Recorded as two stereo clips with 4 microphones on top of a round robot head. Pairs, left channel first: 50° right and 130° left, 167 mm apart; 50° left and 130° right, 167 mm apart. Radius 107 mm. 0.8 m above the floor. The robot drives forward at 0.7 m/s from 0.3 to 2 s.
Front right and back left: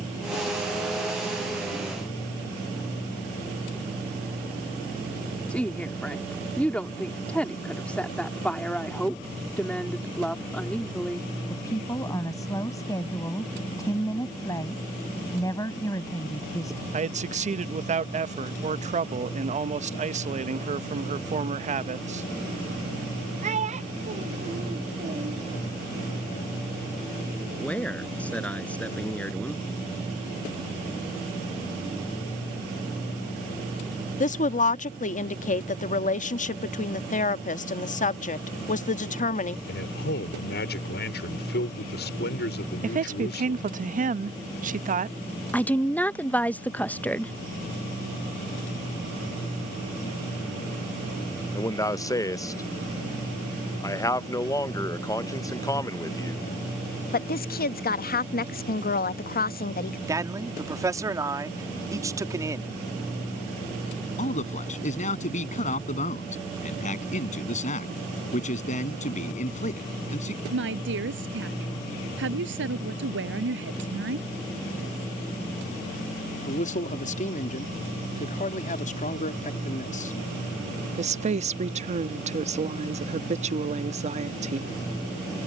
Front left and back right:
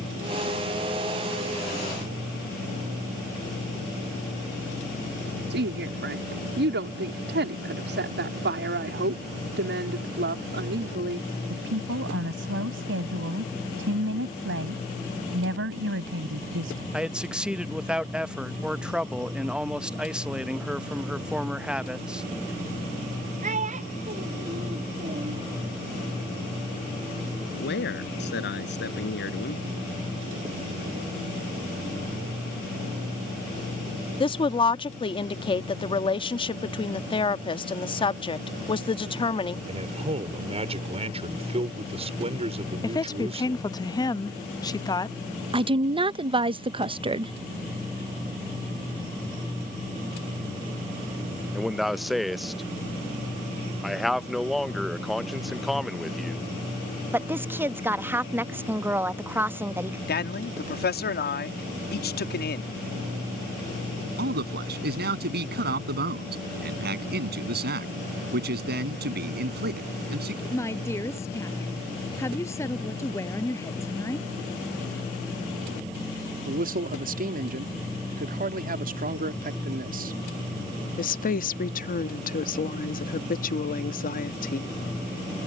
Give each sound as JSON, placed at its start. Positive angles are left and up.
{"t": 5.5, "sound": "a woman speaking", "azimuth_deg": -135}
{"t": 11.5, "sound": "a woman speaking", "azimuth_deg": -125}
{"t": 16.9, "sound": "a man speaking", "azimuth_deg": 145}
{"t": 23.4, "sound": "a child speaking", "azimuth_deg": 180}
{"t": 27.5, "sound": "a man speaking", "azimuth_deg": 30}
{"t": 34.2, "sound": "a woman speaking", "azimuth_deg": -10}
{"t": 39.7, "sound": "a man speaking", "azimuth_deg": -75}
{"t": 42.8, "sound": "a woman speaking", "azimuth_deg": 110}
{"t": 45.5, "sound": "a woman speaking", "azimuth_deg": -125}
{"t": 51.5, "sound": "a man speaking", "azimuth_deg": -40}
{"t": 57.1, "sound": "a woman speaking", "azimuth_deg": -55}
{"t": 60.1, "sound": "a man speaking", "azimuth_deg": 60}
{"t": 64.2, "sound": "a man speaking", "azimuth_deg": -100}
{"t": 70.5, "sound": "a woman speaking", "azimuth_deg": 125}
{"t": 76.5, "sound": "a man speaking", "azimuth_deg": -95}
{"t": 81.0, "sound": "a woman speaking", "azimuth_deg": 85}